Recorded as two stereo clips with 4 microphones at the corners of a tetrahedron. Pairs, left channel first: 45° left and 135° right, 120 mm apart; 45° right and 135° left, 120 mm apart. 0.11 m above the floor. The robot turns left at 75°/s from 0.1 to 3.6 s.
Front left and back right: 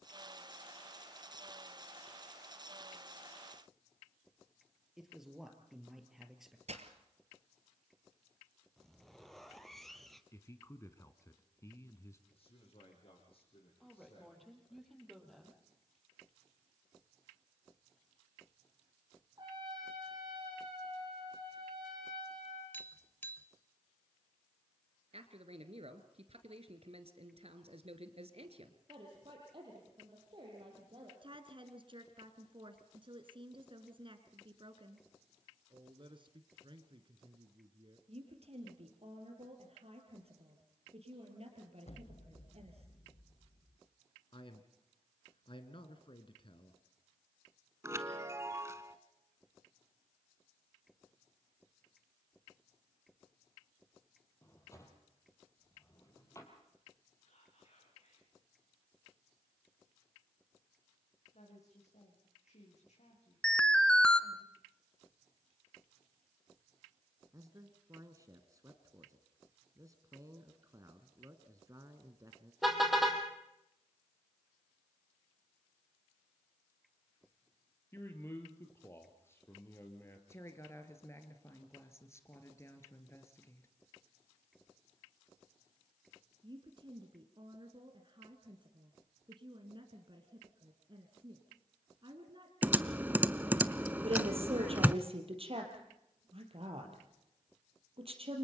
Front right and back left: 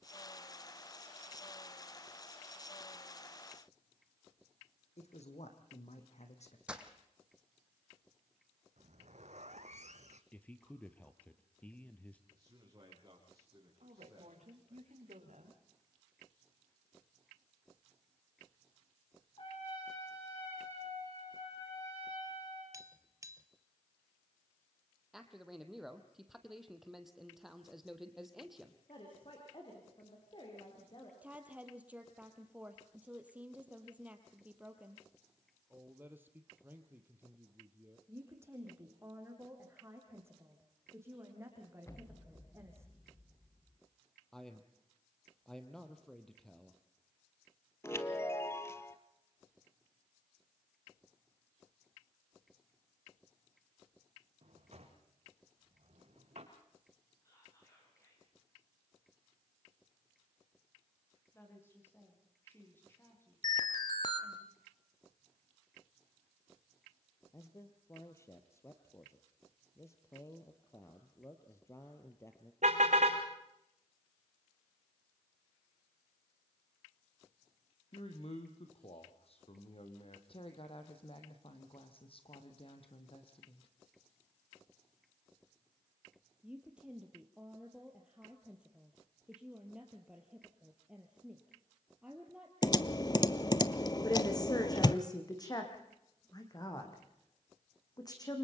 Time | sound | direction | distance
5.0 | a man speaking | 50° right | 3 m
6.7 | breaking glass | 145° right | 1.5 m
8.8 | a zipper | 135° left | 1.0 m
10.3 | a man speaking | 15° left | 1.4 m
12.3 | a man speaking | 75° left | 7 m
13.8 | a woman speaking | 135° left | 5 m
19.4 | a trumpet | 85° right | 6 m
22.7 | tapping | 105° left | 0.7 m
25.1 | a man speaking | 140° right | 1.9 m
28.9 | a woman speaking | 90° right | 4.5 m
31.2 | a woman speaking | 150° right | 2.0 m
35.7 | a man speaking | 160° right | 1.9 m
38.1 | a woman speaking | 160° right | 4.5 m
41.9 | an explosion | 20° left | 1.4 m
44.3 | a man speaking | 40° left | 1.9 m
47.8 | a chime | 90° right | 0.9 m
54.4 | a drawer | 110° left | 3 m
57.2 | whispering | 20° left | 9.5 m
61.3 | a woman speaking | 25° left | 8 m
63.4 | an alarm | 35° right | 1.2 m
67.3 | a man speaking | 95° right | 1.3 m
72.6 | a car horn | 135° left | 2.5 m
77.9 | a man speaking | 20° right | 3 m
80.3 | a woman speaking | 20° right | 2.5 m
86.4 | a woman speaking | 150° right | 1.9 m
92.6 | typing on a keyboard | 70° right | 0.5 m
94.0 | a woman speaking | 100° right | 4 m